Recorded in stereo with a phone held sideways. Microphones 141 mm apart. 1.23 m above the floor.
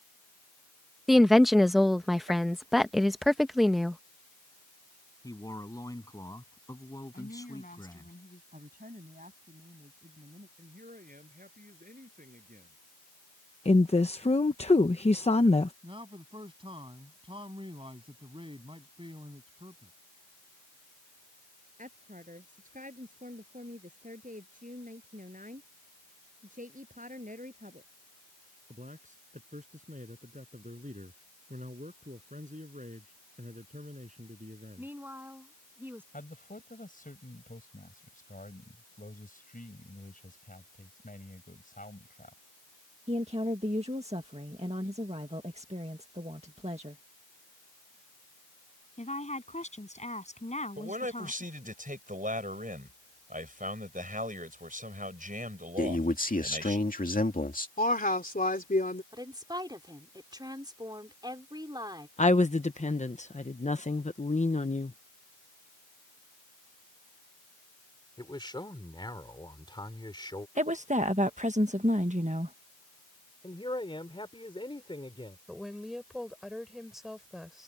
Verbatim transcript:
The invention is old, my friends, but it is perfectly new. He wore a loincloth of woven sweetbread. And here I am, happy as anything again. In this room, too, he saw Nef. Now, for the first time, Tom realized that the raid might fail in its purpose. F. Carter, subscribed and sworn before me this third day of June, nineteen oh nine. J E. Potter, Notary Public. The blacks, at first dismayed at the death of their leader, were now worked to a frenzy of rage and a determination to be avenged. Meanwhile, he was... At the foot of a certain postmaster's garden flows a stream in which his cat takes many a good salmon trap. He encountered the usual suffering, and on his arrival experienced the wonted pleasure. If I had questions to ask, now was the time. But when I proceeded to take the ladder in, I found that the halyards were somehow jammed aloft. That you would see a strange resemblance. Our house lies beyond... But in spite of him, it transformed every life. I was the dependent. I did nothing but lean on you. It was so narrow on Tanya's shoulder. It was that about presence of mind, you know. And here I am, happy as anything again. But when Leopold uttered himself thus,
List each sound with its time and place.
1.1 s a woman speaking: centre (ahead or behind)
5.2 s a man speaking: 25° left (ahead or behind)
7.1 s a woman speaking: 80° left
8.5 s a woman speaking: 75° right (ahead or behind)
10.6 s a man speaking: 80° right
13.7 s a woman speaking: 50° left (ahead or behind)
15.8 s a man speaking: 35° right (ahead or behind)
21.8 s a woman speaking: 70° right (ahead or behind)
28.7 s a man speaking: 65° right (ahead or behind)
34.8 s a woman speaking: 15° right (ahead or behind)
36.1 s a man speaking: 75° left (ahead or behind)
43.1 s a woman speaking: 50° right (ahead or behind)
49.0 s a woman speaking: 55° left (ahead or behind)
50.8 s a man speaking: 75° right (ahead or behind)
55.8 s a man speaking: 80° left
57.8 s a woman speaking: 90° left
59.1 s a woman speaking: 30° right (ahead or behind)
62.2 s a woman speaking: 55° left (ahead or behind)
68.2 s a man speaking: 30° left (ahead or behind)
70.6 s a woman speaking: 60° right (ahead or behind)
73.4 s a man speaking: 35° left (ahead or behind)
75.5 s a woman speaking: 5° right (ahead or behind)